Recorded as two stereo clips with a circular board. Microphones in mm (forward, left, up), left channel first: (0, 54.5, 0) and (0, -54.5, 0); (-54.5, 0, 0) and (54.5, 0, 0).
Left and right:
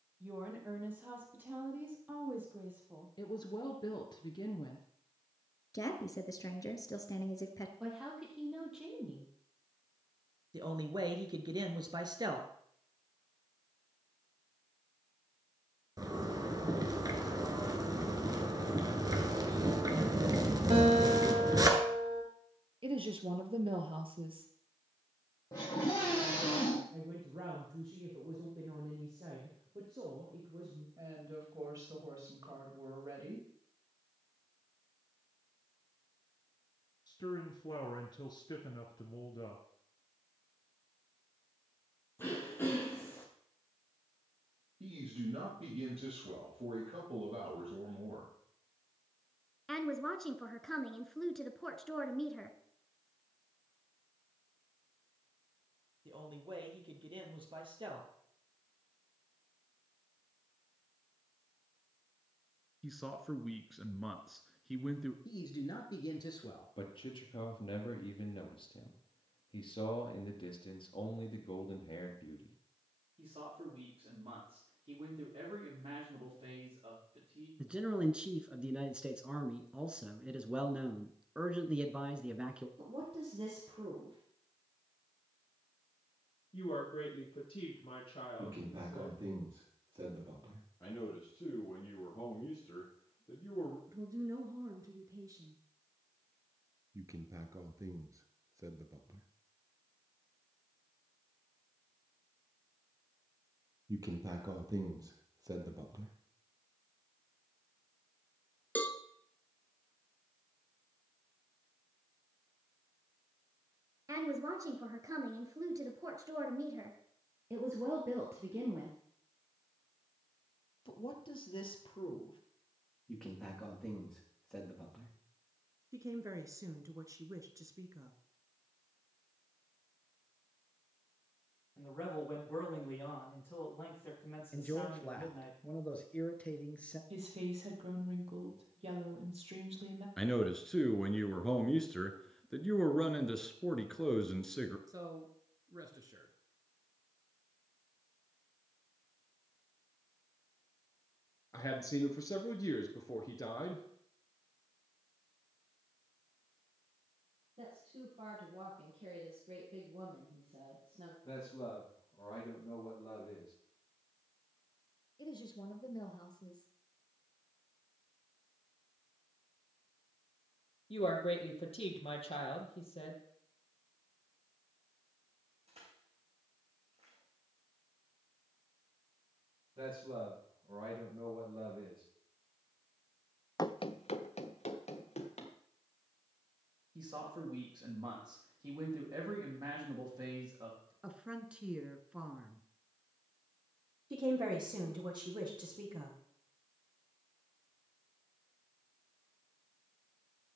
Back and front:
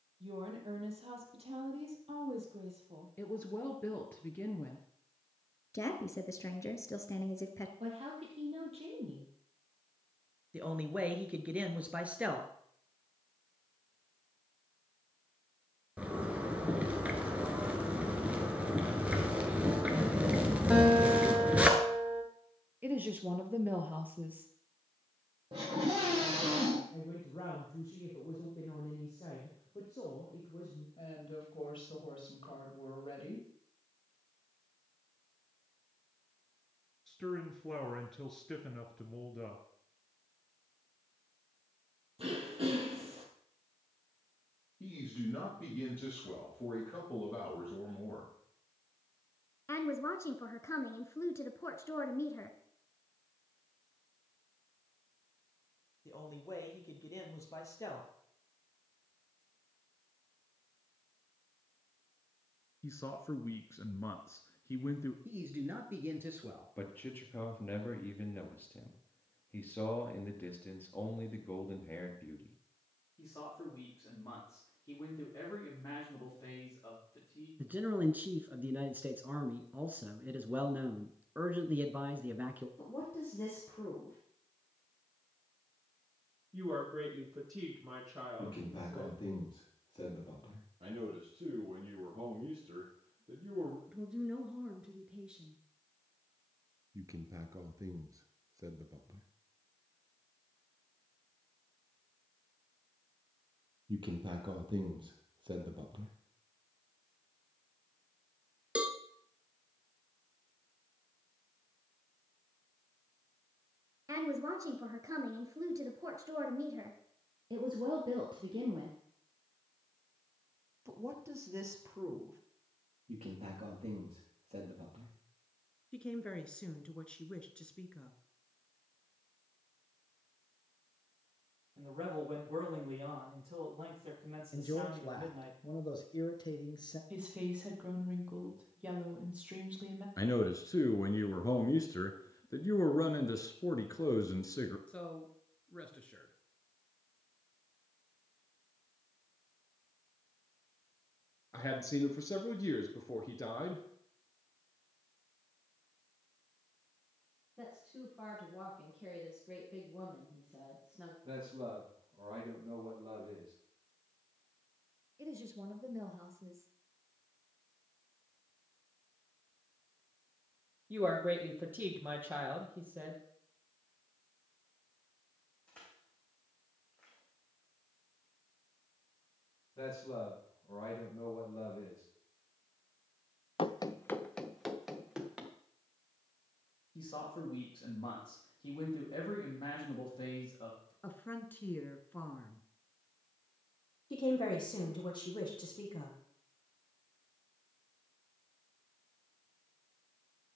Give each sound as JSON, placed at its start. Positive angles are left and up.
{"t": 0.2, "sound": "a woman speaking", "azimuth_deg": -20, "distance_m": 4.0}
{"t": 3.2, "sound": "a woman speaking", "azimuth_deg": 115, "distance_m": 1.9}
{"t": 5.7, "sound": "a woman speaking", "azimuth_deg": 130, "distance_m": 1.6}
{"t": 7.8, "sound": "a woman speaking", "azimuth_deg": -5, "distance_m": 3.0}
{"t": 10.5, "sound": "a man speaking", "azimuth_deg": -70, "distance_m": 1.7}
{"t": 16.0, "sound": "a zipper", "azimuth_deg": -70, "distance_m": 1.8}
{"t": 20.7, "sound": "a guitar", "azimuth_deg": -80, "distance_m": 6.5}
{"t": 22.8, "sound": "a woman speaking", "azimuth_deg": -70, "distance_m": 1.9}
{"t": 25.5, "sound": "a scream", "azimuth_deg": 35, "distance_m": 4.5}
{"t": 26.9, "sound": "a woman speaking", "azimuth_deg": -130, "distance_m": 4.0}
{"t": 31.0, "sound": "a woman speaking", "azimuth_deg": -140, "distance_m": 8.5}
{"t": 37.1, "sound": "a man speaking", "azimuth_deg": 95, "distance_m": 1.6}
{"t": 42.2, "sound": "throat clearing", "azimuth_deg": 20, "distance_m": 3.5}
{"t": 44.8, "sound": "a man speaking", "azimuth_deg": -110, "distance_m": 8.5}
{"t": 49.7, "sound": "a woman speaking", "azimuth_deg": 175, "distance_m": 1.2}
{"t": 56.0, "sound": "a man speaking", "azimuth_deg": -120, "distance_m": 3.0}
{"t": 62.8, "sound": "a man speaking", "azimuth_deg": 180, "distance_m": 1.1}
{"t": 65.2, "sound": "a man speaking", "azimuth_deg": 60, "distance_m": 1.8}
{"t": 66.8, "sound": "a man speaking", "azimuth_deg": 110, "distance_m": 2.5}
{"t": 73.2, "sound": "a man speaking", "azimuth_deg": -120, "distance_m": 9.5}
{"t": 77.6, "sound": "a man speaking", "azimuth_deg": -30, "distance_m": 1.1}
{"t": 82.8, "sound": "a woman speaking", "azimuth_deg": -115, "distance_m": 4.5}
{"t": 86.5, "sound": "a woman speaking", "azimuth_deg": 55, "distance_m": 6.0}
{"t": 88.4, "sound": "a man speaking", "azimuth_deg": -135, "distance_m": 9.0}
{"t": 90.8, "sound": "a man speaking", "azimuth_deg": 30, "distance_m": 5.5}
{"t": 93.9, "sound": "a woman speaking", "azimuth_deg": -75, "distance_m": 1.7}
{"t": 96.9, "sound": "a man speaking", "azimuth_deg": -45, "distance_m": 1.5}
{"t": 103.9, "sound": "a man speaking", "azimuth_deg": -40, "distance_m": 2.5}
{"t": 108.8, "sound": "a cowbell", "azimuth_deg": 50, "distance_m": 1.0}
{"t": 114.1, "sound": "a woman speaking", "azimuth_deg": -45, "distance_m": 2.5}
{"t": 117.5, "sound": "a woman speaking", "azimuth_deg": -30, "distance_m": 2.0}
{"t": 120.8, "sound": "a woman speaking", "azimuth_deg": 60, "distance_m": 2.5}
{"t": 123.1, "sound": "a man speaking", "azimuth_deg": 5, "distance_m": 7.0}
{"t": 125.9, "sound": "a woman speaking", "azimuth_deg": -105, "distance_m": 1.3}
{"t": 131.8, "sound": "a man speaking", "azimuth_deg": 20, "distance_m": 7.0}
{"t": 134.5, "sound": "a man speaking", "azimuth_deg": 165, "distance_m": 2.0}
{"t": 137.1, "sound": "a woman speaking", "azimuth_deg": -75, "distance_m": 4.0}
{"t": 140.2, "sound": "a man speaking", "azimuth_deg": 175, "distance_m": 1.4}
{"t": 144.9, "sound": "a man speaking", "azimuth_deg": -110, "distance_m": 1.9}
{"t": 151.5, "sound": "a man speaking", "azimuth_deg": 135, "distance_m": 1.8}
{"t": 157.6, "sound": "a woman speaking", "azimuth_deg": -95, "distance_m": 7.5}
{"t": 161.2, "sound": "a man speaking", "azimuth_deg": 35, "distance_m": 6.0}
{"t": 165.2, "sound": "a woman speaking", "azimuth_deg": 55, "distance_m": 2.0}
{"t": 170.9, "sound": "a woman speaking", "azimuth_deg": 70, "distance_m": 3.5}
{"t": 175.7, "sound": "crushing", "azimuth_deg": -100, "distance_m": 7.0}
{"t": 179.8, "sound": "a man speaking", "azimuth_deg": -125, "distance_m": 7.0}
{"t": 183.6, "sound": "running footsteps", "azimuth_deg": 145, "distance_m": 0.7}
{"t": 186.9, "sound": "a man speaking", "azimuth_deg": -140, "distance_m": 5.5}
{"t": 191.0, "sound": "a woman speaking", "azimuth_deg": -150, "distance_m": 1.3}
{"t": 194.1, "sound": "a woman speaking", "azimuth_deg": -135, "distance_m": 4.5}